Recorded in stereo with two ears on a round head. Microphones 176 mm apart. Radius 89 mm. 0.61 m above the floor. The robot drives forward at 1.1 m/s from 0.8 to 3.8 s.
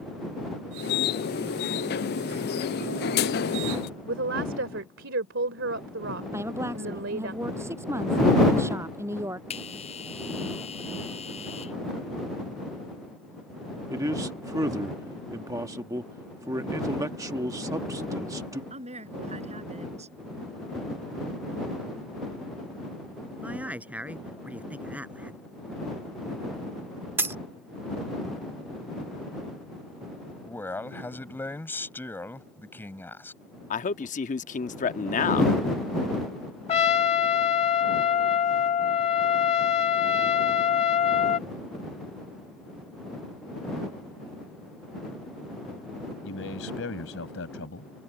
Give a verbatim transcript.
With a last effort, Peter pulled her up the rock. I am a blacksmith and, and have worked six months in a shop in New York. It is further impossible for an intellectual substance to... America had happened. Aye, aye, Harry. What do you think of that, lad? Well, has it lain still? The king asked. I hope you see whose king's threatened now. You may spare yourself that trouble.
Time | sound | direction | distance
4.1 | a woman speaking | 70° right (ahead or behind) | ?
6.3 | a woman speaking | 15° right (ahead or behind) | ?
9.5 | a bell | 35° left (ahead or behind) | ?
13.9 | a man speaking | 15° right (ahead or behind) | ?
18.7 | a woman speaking | 35° right (ahead or behind) | ?
23.4 | a man speaking | 10° right (ahead or behind) | ?
27.2 | a dropped coin | 10° right (ahead or behind) | ?
30.4 | a man speaking | 10° left (ahead or behind) | ?
33.7 | a man speaking | 40° left (ahead or behind) | ?
36.7 | a trumpet | 30° left (ahead or behind) | ?
46.2 | a man speaking | 75° left (ahead or behind) | ?